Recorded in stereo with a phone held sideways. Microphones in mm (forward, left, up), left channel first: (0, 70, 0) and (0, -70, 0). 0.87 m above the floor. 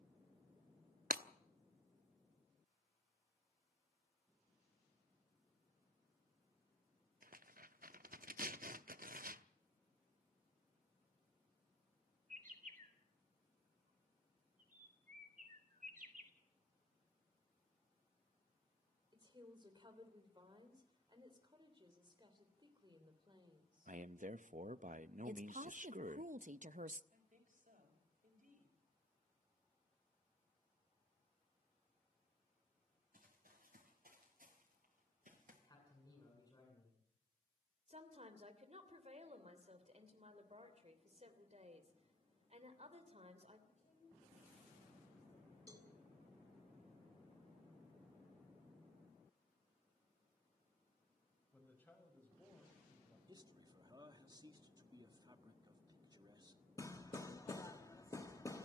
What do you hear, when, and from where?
1.1 s breaking glass: 75° right (ahead or behind), 0.7 m
7.2 s tearing paper: 75° right (ahead or behind), 0.6 m
12.3 s a bird: 65° right (ahead or behind), 2.5 m
19.1 s a woman speaking: 30° right (ahead or behind), 3.5 m
23.9 s a man speaking: 60° right (ahead or behind), 0.6 m
25.3 s a woman speaking: 60° right (ahead or behind), 0.5 m
27.1 s a woman speaking: 60° right (ahead or behind), 5 m
33.1 s running footsteps: 80° right, 5 m; by 35.5 s 65° right (ahead or behind), 5.5 m
35.6 s a man speaking: 30° left (ahead or behind), 7 m
37.9 s a woman speaking: 45° right (ahead or behind), 3 m
43.7 s a woman speaking: 55° left (ahead or behind), 5 m
45.7 s a cowbell: 25° right (ahead or behind), 3.5 m
51.5 s a man speaking: 10° left (ahead or behind), 4.5 m
53.3 s a man speaking: 30° right (ahead or behind), 1.5 m
56.8 s hammering: 20° left (ahead or behind), 1.7 m